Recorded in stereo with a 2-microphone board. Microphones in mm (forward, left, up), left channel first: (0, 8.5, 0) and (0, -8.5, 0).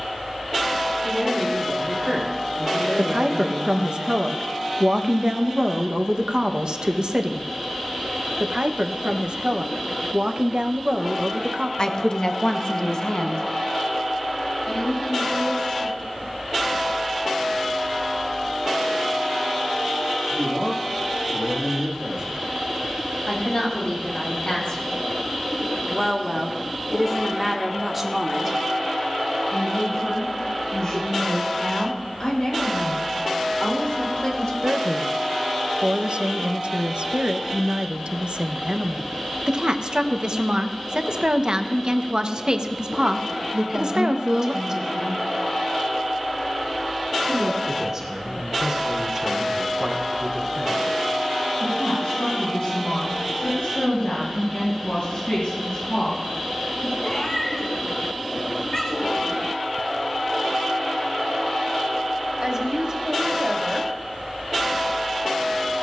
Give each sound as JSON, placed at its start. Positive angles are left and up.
{"t": 1.0, "sound": "a man speaking", "side_deg": 25, "distance_m": 4.0}
{"t": 3.0, "sound": "a woman speaking", "side_deg": -55, "distance_m": 1.0}
{"t": 8.4, "sound": "a woman speaking", "side_deg": -85, "distance_m": 0.7}
{"t": 11.8, "sound": "a woman speaking", "side_deg": 50, "distance_m": 1.3}
{"t": 14.7, "sound": "a woman speaking", "side_deg": 60, "distance_m": 2.0}
{"t": 20.3, "sound": "a man speaking", "side_deg": -75, "distance_m": 1.8}
{"t": 23.3, "sound": "a woman speaking", "side_deg": 55, "distance_m": 4.5}
{"t": 25.9, "sound": "a woman speaking", "side_deg": -10, "distance_m": 1.6}
{"t": 29.5, "sound": "a woman speaking", "side_deg": 90, "distance_m": 5.5}
{"t": 31.6, "sound": "a woman speaking", "side_deg": 60, "distance_m": 3.0}
{"t": 34.6, "sound": "a woman speaking", "side_deg": -80, "distance_m": 0.7}
{"t": 39.5, "sound": "a woman speaking", "side_deg": -50, "distance_m": 1.0}
{"t": 43.5, "sound": "a woman speaking", "side_deg": -30, "distance_m": 1.4}
{"t": 47.3, "sound": "a man speaking", "side_deg": -30, "distance_m": 3.0}
{"t": 51.6, "sound": "a woman speaking", "side_deg": 85, "distance_m": 6.5}
{"t": 57.0, "sound": "a cat meowing", "side_deg": 30, "distance_m": 3.0}
{"t": 62.4, "sound": "a woman speaking", "side_deg": -40, "distance_m": 2.0}